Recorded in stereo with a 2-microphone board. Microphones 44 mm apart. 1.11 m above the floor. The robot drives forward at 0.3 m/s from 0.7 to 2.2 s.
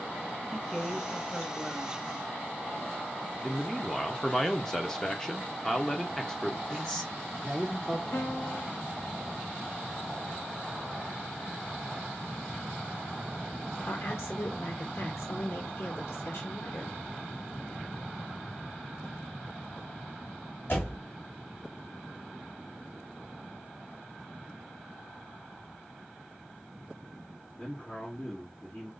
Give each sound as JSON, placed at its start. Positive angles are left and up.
{"t": 0.5, "sound": "a woman speaking", "side_deg": 5, "distance_m": 1.3}
{"t": 3.4, "sound": "a man speaking", "side_deg": 15, "distance_m": 0.6}
{"t": 6.7, "sound": "a man speaking", "side_deg": 15, "distance_m": 1.4}
{"t": 8.1, "sound": "a piano", "side_deg": 60, "distance_m": 0.9}
{"t": 13.8, "sound": "a woman speaking", "side_deg": 75, "distance_m": 1.2}
{"t": 20.7, "sound": "a door slam", "side_deg": 50, "distance_m": 2.0}
{"t": 27.6, "sound": "a man speaking", "side_deg": 35, "distance_m": 1.8}